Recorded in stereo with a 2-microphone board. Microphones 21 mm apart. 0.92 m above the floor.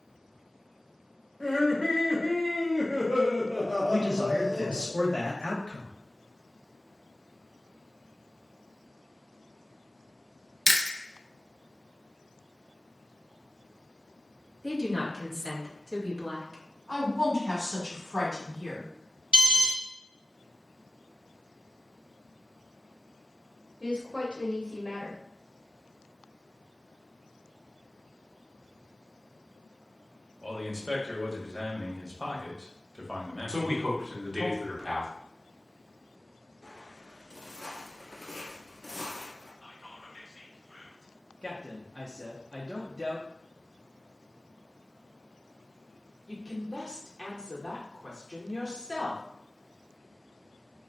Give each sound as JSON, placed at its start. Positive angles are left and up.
{"t": 1.4, "sound": "laughter", "side_deg": 10, "distance_m": 0.8}
{"t": 3.9, "sound": "a man speaking", "side_deg": 55, "distance_m": 0.9}
{"t": 10.7, "sound": "chewing", "side_deg": -5, "distance_m": 0.6}
{"t": 14.6, "sound": "a woman speaking", "side_deg": 10, "distance_m": 1.0}
{"t": 16.9, "sound": "a woman speaking", "side_deg": -10, "distance_m": 1.7}
{"t": 19.3, "sound": "an alarm", "side_deg": -40, "distance_m": 1.2}
{"t": 23.8, "sound": "a woman speaking", "side_deg": -50, "distance_m": 0.9}
{"t": 30.4, "sound": "a man speaking", "side_deg": -20, "distance_m": 0.7}
{"t": 33.5, "sound": "a man speaking", "side_deg": -25, "distance_m": 1.0}
{"t": 36.6, "sound": "footsteps", "side_deg": 25, "distance_m": 0.9}
{"t": 39.6, "sound": "whispering", "side_deg": -15, "distance_m": 0.5}
{"t": 41.4, "sound": "a man speaking", "side_deg": 40, "distance_m": 0.6}
{"t": 46.3, "sound": "a woman speaking", "side_deg": 45, "distance_m": 0.8}